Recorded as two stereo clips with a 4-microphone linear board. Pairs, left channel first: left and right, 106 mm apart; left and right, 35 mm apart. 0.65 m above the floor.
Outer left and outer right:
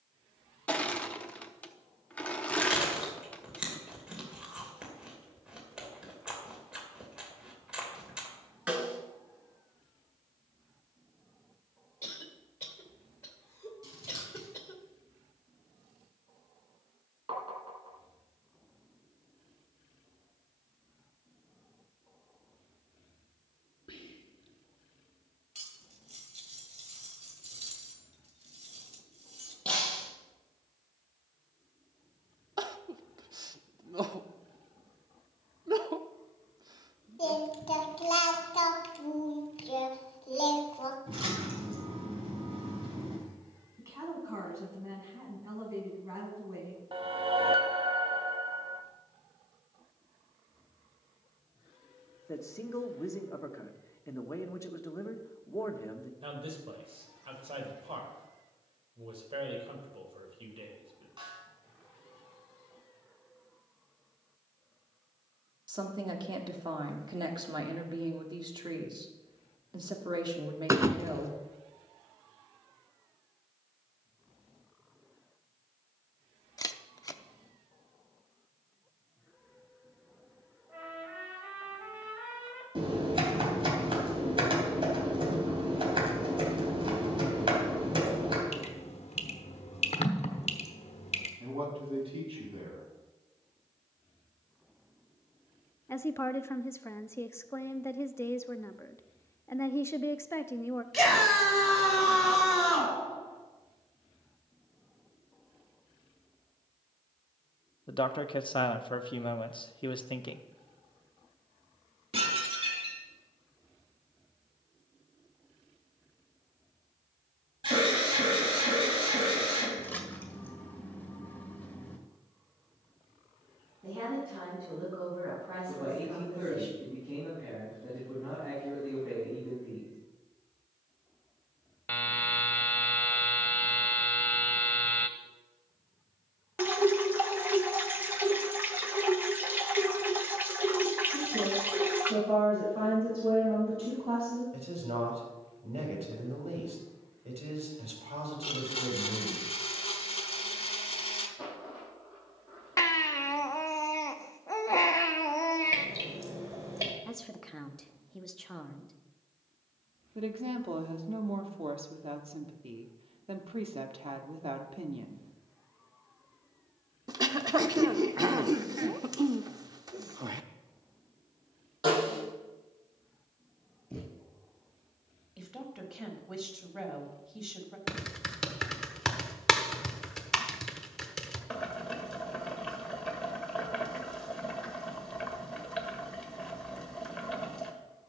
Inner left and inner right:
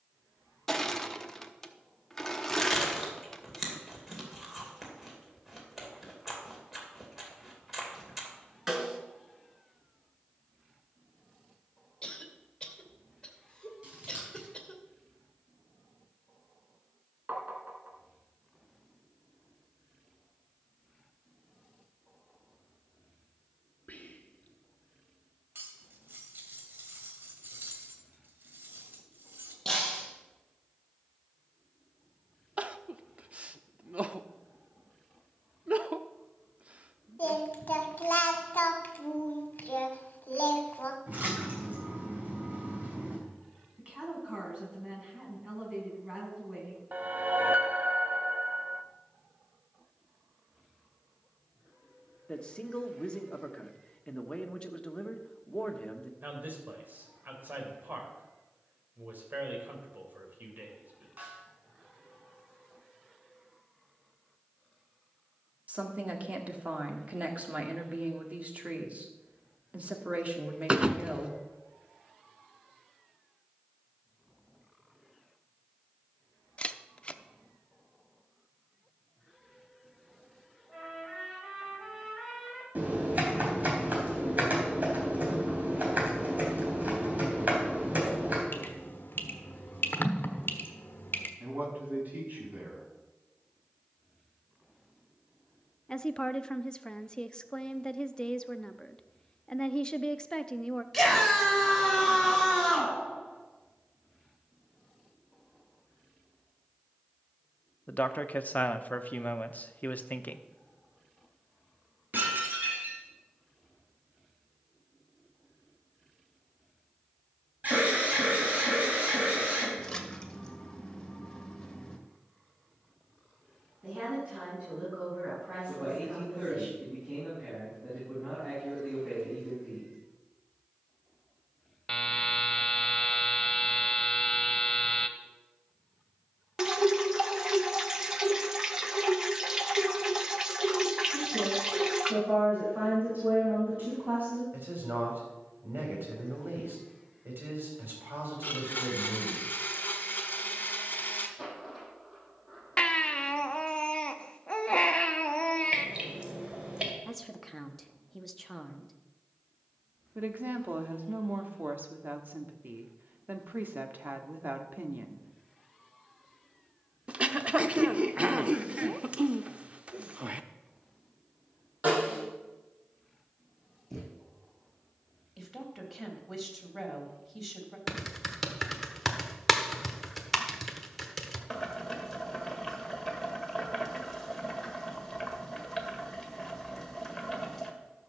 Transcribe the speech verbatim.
No. No. Tentaklata punta lefa. The cattle cars of the Manhattan Elevated rattled away. That single whizzing uppercut, and the way in which it was delivered, warned him that... Now this place, outside the park, was fairly comfortable for a few days. But... Something I can't define connects my inner being with these trees, and separation would make me ill. And what do they teach you there? As he parted from his friends, he exclaimed that his days were numbered, and that he should be expecting the order. The doctor kept silent for a few moments. He was thinking. They hadn't time to look over a priceless composition. So by eighteen thirty, it became apparent that it would not accurately obey the E fifteen. So far as it finds its way among the two classes? It is not negative in the least. It is as positive as good news. As for the Count, he was charmed. But example has no more force without sympathy than precept had without opinion. If Doctor Kemp wished to row, he should row.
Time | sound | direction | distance
0.7 | crushing | 10° left (ahead or behind) | 0.9 m
2.7 | chewing | 5° right (ahead or behind) | 2.5 m
8.7 | a snare drum | 15° right (ahead or behind) | 2 m
12.0 | a cough | 20° left (ahead or behind) | 2.5 m
13.8 | scissors | 35° right (ahead or behind) | 5 m
17.3 | tapping | 55° right (ahead or behind) | 1.7 m
23.9 | whispering | 50° left (ahead or behind) | 1.5 m
25.6 | cutlery clinking | 75° right (ahead or behind) | 1.6 m
29.6 | breaking glass | 10° left (ahead or behind) | 6.5 m
32.6 | crying | 35° right (ahead or behind) | 0.5 m
37.2 | singing | 55° left (ahead or behind) | 1.7 m
41.1 | a splash | 50° right (ahead or behind) | 4 m
43.8 | a woman speaking | 25° right (ahead or behind) | 5 m
46.9 | a whoosh | 55° right (ahead or behind) | 0.7 m
52.3 | a man speaking | 25° left (ahead or behind) | 1.2 m
56.2 | a man speaking | 55° right (ahead or behind) | 3 m
61.2 | a snare drum | 45° right (ahead or behind) | 3.5 m
65.7 | a woman speaking | 40° right (ahead or behind) | 1.7 m
70.7 | a thud | 25° right (ahead or behind) | 0.9 m
76.6 | a camera shutter | 30° left (ahead or behind) | 0.6 m
80.7 | a trumpet | 10° right (ahead or behind) | 3 m
82.8 | typing on a keyboard | 50° right (ahead or behind) | 3 m
88.5 | dripping | 70° left (ahead or behind) | 1.2 m
91.4 | a man speaking | 50° right (ahead or behind) | 5 m
95.9 | a woman speaking | 25° left (ahead or behind) | 0.6 m
100.9 | a scream | centre (ahead or behind) | 6 m
107.9 | a man speaking | 45° left (ahead or behind) | 0.7 m
112.1 | dishes clattering | 60° right (ahead or behind) | 4 m
117.6 | an alarm | 45° right (ahead or behind) | 5.5 m
119.8 | a splash | 15° left (ahead or behind) | 1.5 m
123.8 | a woman speaking | 20° right (ahead or behind) | 7 m
125.7 | a man speaking | 15° right (ahead or behind) | 6 m
131.9 | a buzzer | 15° left (ahead or behind) | 0.6 m
136.6 | dripping | 15° right (ahead or behind) | 0.8 m
141.1 | a woman speaking | 45° right (ahead or behind) | 4.5 m
144.5 | a man speaking | 70° right (ahead or behind) | 4.5 m
148.4 | a blender | 60° left (ahead or behind) | 1.4 m
151.4 | a dropped coin | 10° right (ahead or behind) | 6.5 m
152.8 | a baby crying | 30° left (ahead or behind) | 0.8 m
155.7 | dripping | 30° right (ahead or behind) | 2 m
157.1 | a woman speaking | 5° left (ahead or behind) | 1.1 m
160.2 | a woman speaking | 60° right (ahead or behind) | 1.2 m
167.1 | throat clearing | 35° right (ahead or behind) | 0.6 m
171.8 | a snare drum | 45° right (ahead or behind) | 6 m
173.9 | a thud | 10° left (ahead or behind) | 7 m
175.4 | a woman speaking | 5° right (ahead or behind) | 3 m
177.9 | typing on a keyboard | 5° left (ahead or behind) | 1.2 m
181.5 | boiling | 5° left (ahead or behind) | 1.7 m